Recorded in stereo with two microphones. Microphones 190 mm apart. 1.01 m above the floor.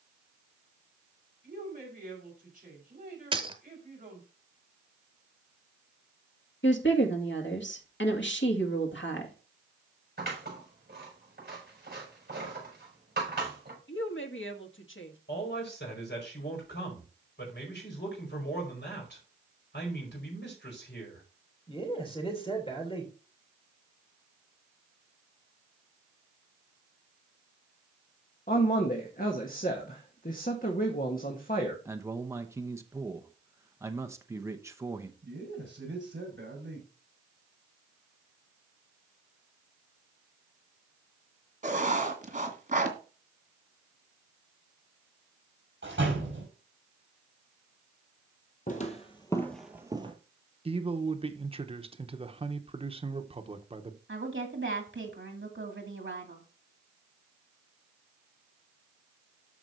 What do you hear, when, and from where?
1.4 s a woman speaking: 45° right (ahead or behind), 5.5 m
3.3 s a dropped coin: 25° right (ahead or behind), 1.1 m
6.6 s a woman speaking: 70° left (ahead or behind), 2 m
10.2 s scissors: 55° right (ahead or behind), 7 m
13.9 s a woman speaking: 80° left, 1.4 m
15.3 s a man speaking: 60° left (ahead or behind), 5 m
21.7 s a man speaking: 30° left (ahead or behind), 3 m
28.5 s a man speaking: 45° left (ahead or behind), 1.3 m
31.9 s a man speaking: 15° right (ahead or behind), 0.9 m
35.2 s a man speaking: 65° right (ahead or behind), 5.5 m
41.6 s writing: 40° right (ahead or behind), 2 m
45.8 s a door slam: 75° right (ahead or behind), 5.5 m
48.7 s footsteps: 40° left (ahead or behind), 1.9 m; by 50.1 s 30° right (ahead or behind), 1.5 m
50.6 s a man speaking: 30° right (ahead or behind), 0.9 m
54.1 s a woman speaking: 75° right (ahead or behind), 2.5 m